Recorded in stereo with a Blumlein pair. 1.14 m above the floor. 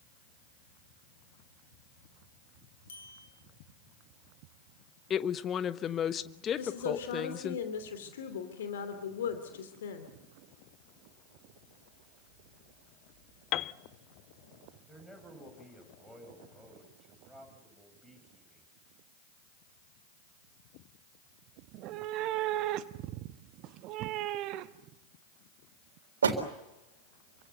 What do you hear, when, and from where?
2.9 s a bell: 65° left, 6 m
5.1 s a woman speaking: 25° left, 1.2 m
6.6 s a woman speaking: 60° left, 3 m
13.5 s a piano: 35° left, 0.7 m
14.9 s a man speaking: straight ahead, 6.5 m
21.7 s a cat meowing: 40° right, 0.9 m
26.2 s a door slam: 65° right, 3.5 m